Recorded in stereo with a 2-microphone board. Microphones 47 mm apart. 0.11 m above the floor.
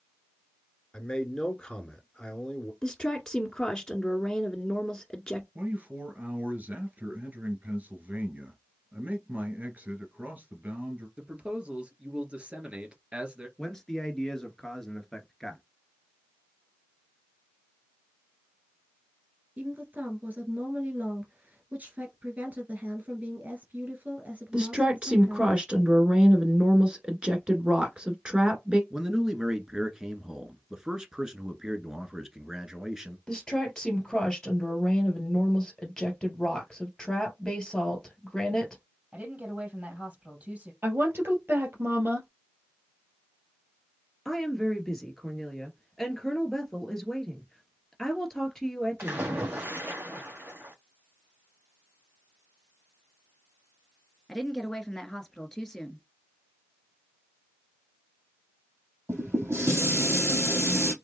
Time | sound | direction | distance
0.9 | a man speaking | 20° left (ahead or behind) | 1.2 m
2.8 | a woman speaking | 15° left (ahead or behind) | 1.1 m
5.5 | a man speaking | 35° right (ahead or behind) | 1.7 m
11.2 | a man speaking | 25° right (ahead or behind) | 1.8 m
13.6 | a man speaking | 10° left (ahead or behind) | 1.5 m
19.6 | a woman speaking | 40° right (ahead or behind) | 2.0 m
24.5 | a woman speaking | 20° right (ahead or behind) | 1.5 m
28.9 | a man speaking | 15° right (ahead or behind) | 1.1 m
33.3 | a woman speaking | 15° left (ahead or behind) | 2.5 m
39.1 | a woman speaking | 35° right (ahead or behind) | 3.5 m
40.8 | a woman speaking | 55° right (ahead or behind) | 2.5 m
44.2 | a woman speaking | 5° left (ahead or behind) | 2 m
49.0 | a splash | 50° right (ahead or behind) | 1.8 m
54.3 | a woman speaking | 5° left (ahead or behind) | 1.3 m
59.1 | dishes clattering | 70° right (ahead or behind) | 2.5 m